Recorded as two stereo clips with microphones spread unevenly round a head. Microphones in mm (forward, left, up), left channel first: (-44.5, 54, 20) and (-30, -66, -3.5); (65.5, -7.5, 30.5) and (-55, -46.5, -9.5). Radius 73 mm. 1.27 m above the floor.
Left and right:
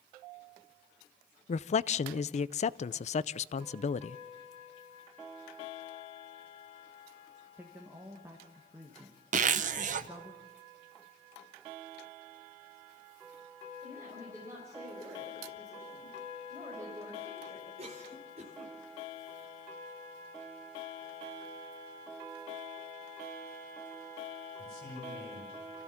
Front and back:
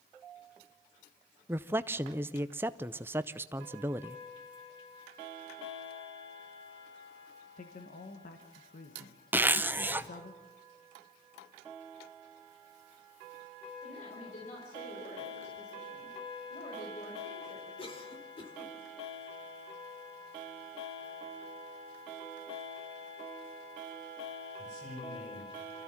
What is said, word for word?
Reflection is the acceptance of such responsibility. Take them all back to sleep. Yeah, we did not say a word, nor did your picture. See you later.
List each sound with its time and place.
1.5 s a man speaking: 130° left, 0.5 m
7.6 s a man speaking: 10° right, 1.7 m
9.3 s a zipper: 90° right, 0.8 m
13.8 s a woman speaking: 10° right, 5 m
17.8 s a cough: 30° right, 3.5 m
24.6 s a man speaking: 60° left, 8 m